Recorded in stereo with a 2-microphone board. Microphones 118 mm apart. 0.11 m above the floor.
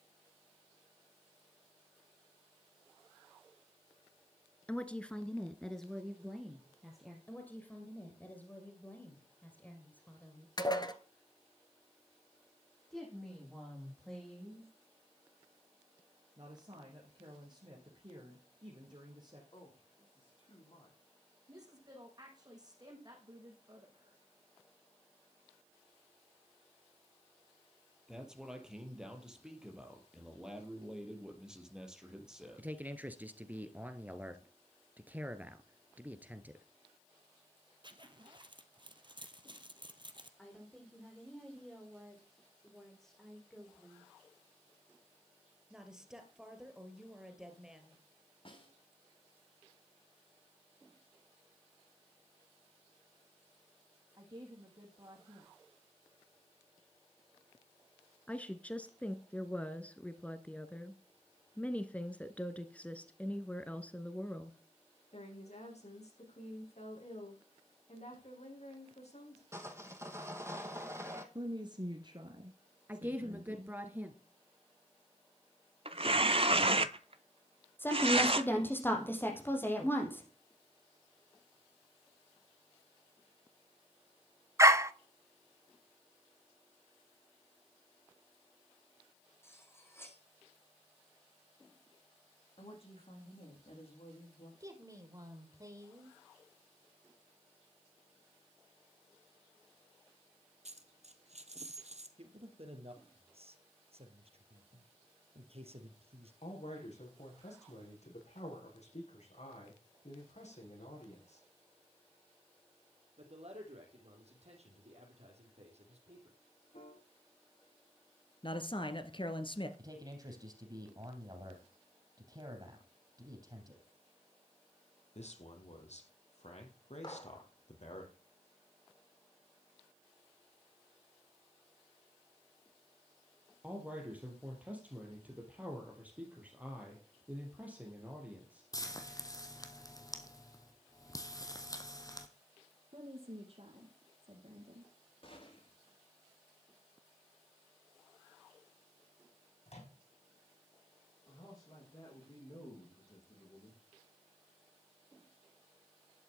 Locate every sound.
4.7 s a woman speaking: 10° left (ahead or behind), 1.3 m; by 7.2 s centre (ahead or behind), 2.5 m
7.3 s a woman speaking: 15° left (ahead or behind), 2.5 m
10.6 s dishes clattering: 35° left (ahead or behind), 1.2 m
12.9 s a woman speaking: 5° left (ahead or behind), 5 m
16.4 s a man speaking: 40° right (ahead or behind), 3.5 m
19.5 s a man speaking: 50° left (ahead or behind), 8 m
21.5 s a woman speaking: 35° right (ahead or behind), 5.5 m
28.1 s a man speaking: 5° right (ahead or behind), 3.5 m
32.6 s a man speaking: 15° right (ahead or behind), 1.4 m
37.8 s a zipper: 40° right (ahead or behind), 1.5 m
40.4 s a woman speaking: 5° left (ahead or behind), 5.5 m
45.7 s a woman speaking: 5° right (ahead or behind), 2.5 m
48.5 s a snare drum: 50° left (ahead or behind), 9 m
54.2 s a woman speaking: 40° right (ahead or behind), 2.5 m
58.3 s a woman speaking: 10° left (ahead or behind), 1.1 m
65.1 s a woman speaking: 70° left (ahead or behind), 7 m
69.5 s sawing: 25° right (ahead or behind), 2.0 m
71.3 s a woman speaking: 40° right (ahead or behind), 1.5 m
72.9 s a woman speaking: 15° right (ahead or behind), 1.5 m
75.8 s tearing paper: 50° right (ahead or behind), 0.6 m
77.8 s a woman speaking: 20° left (ahead or behind), 4 m
84.6 s a dog barking: 25° right (ahead or behind), 0.6 m
89.4 s cutlery clinking: 20° left (ahead or behind), 3.5 m
92.6 s a woman speaking: 60° left (ahead or behind), 8 m
94.6 s a woman speaking: 30° right (ahead or behind), 3 m
100.7 s a dropped coin: 70° right (ahead or behind), 1.4 m
102.2 s a man speaking: 60° right (ahead or behind), 2.5 m
106.4 s a man speaking: 75° left (ahead or behind), 7 m
113.2 s a man speaking: 65° right (ahead or behind), 4 m
116.7 s a piano: 75° left (ahead or behind), 4.5 m
118.4 s a man speaking: 45° left (ahead or behind), 1.6 m
119.8 s a man speaking: 35° right (ahead or behind), 3.5 m
125.2 s a man speaking: 70° left (ahead or behind), 3 m
127.0 s a gunshot: 40° left (ahead or behind), 2.5 m
133.6 s a man speaking: 10° right (ahead or behind), 3.5 m
138.7 s frying: 30° left (ahead or behind), 1.5 m
142.9 s a woman speaking: 50° right (ahead or behind), 3 m
145.2 s a gunshot: 50° left (ahead or behind), 8.5 m
149.7 s a microwave: 65° left (ahead or behind), 5 m
151.3 s a man speaking: 40° left (ahead or behind), 6.5 m